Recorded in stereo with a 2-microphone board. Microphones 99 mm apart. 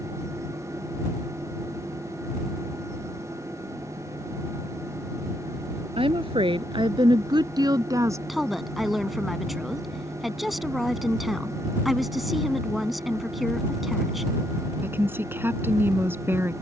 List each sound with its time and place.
6.0 s a woman speaking: 60° right (ahead or behind); by 8.2 s 30° right (ahead or behind)
8.3 s a woman speaking: centre (ahead or behind)
14.8 s a woman speaking: 20° right (ahead or behind)